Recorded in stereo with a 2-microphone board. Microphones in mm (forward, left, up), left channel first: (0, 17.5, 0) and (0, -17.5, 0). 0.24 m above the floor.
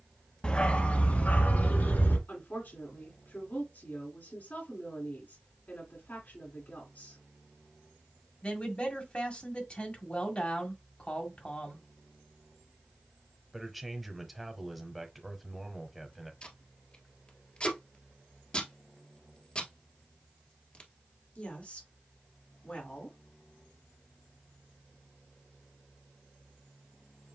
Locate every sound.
0.4 s a dog barking: 25° left (ahead or behind), 0.8 m; by 2.2 s 60° left (ahead or behind), 1.5 m
2.3 s a woman speaking: 55° left (ahead or behind), 2.5 m
8.4 s a man speaking: 35° left (ahead or behind), 1.6 m
13.5 s a man speaking: centre (ahead or behind), 1.1 m
16.4 s tape being pulled: 30° left (ahead or behind), 1.4 m
21.4 s a woman speaking: 35° left (ahead or behind), 2.5 m